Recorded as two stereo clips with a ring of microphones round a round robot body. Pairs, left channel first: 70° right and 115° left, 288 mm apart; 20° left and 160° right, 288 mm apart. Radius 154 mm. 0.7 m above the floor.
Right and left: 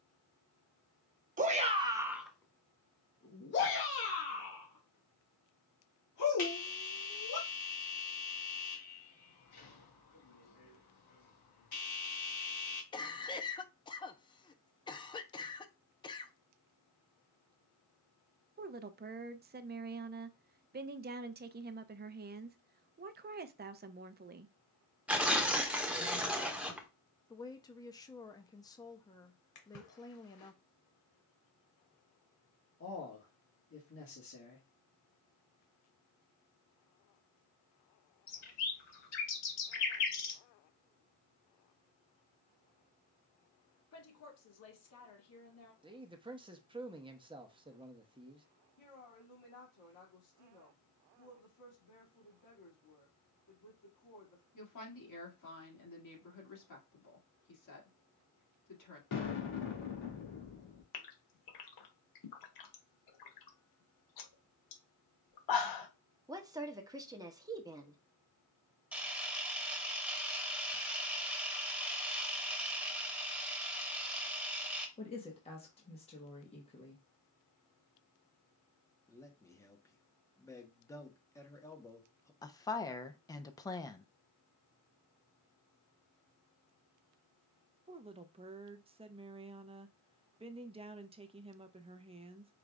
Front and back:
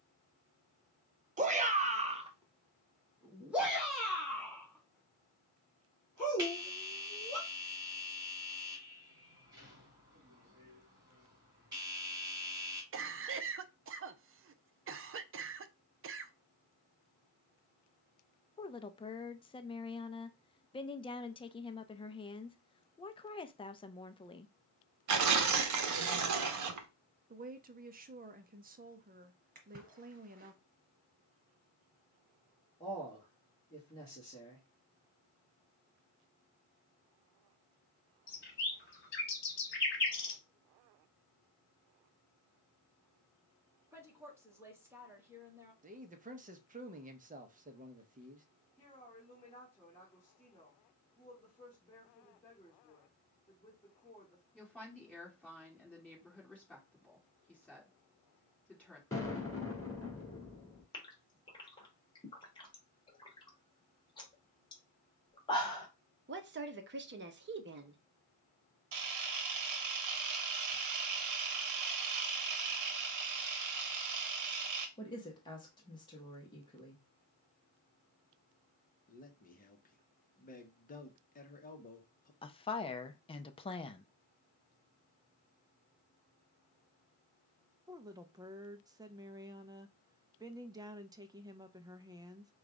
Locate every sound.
1.4 s a shout: 155° left, 1.0 m; by 7.4 s 55° right, 2.5 m
6.4 s a bell: 80° right, 2.5 m
12.9 s a cough: 135° right, 0.6 m
18.6 s a woman speaking: 85° left, 0.5 m
25.1 s tearing paper: 160° right, 0.8 m
27.3 s a woman speaking: 135° right, 0.6 m
29.6 s a splash: 95° right, 1.4 m
32.8 s a man speaking: 50° right, 1.5 m
38.3 s a bird: 30° right, 1.7 m
43.9 s a woman speaking: 75° right, 1.6 m
45.8 s a man speaking: 170° left, 0.8 m
48.8 s a woman speaking: 60° right, 2 m
54.5 s a woman speaking: 60° right, 2.5 m
59.1 s an explosion: 60° right, 2 m
60.9 s a gasp: 55° right, 1.1 m
66.3 s a woman speaking: 175° right, 0.8 m
68.9 s a camera shutter: 165° right, 1.0 m
75.0 s a woman speaking: 30° right, 1.1 m
79.1 s a man speaking: straight ahead, 1.0 m
82.4 s a woman speaking: 15° right, 0.6 m
87.9 s a woman speaking: 145° left, 0.5 m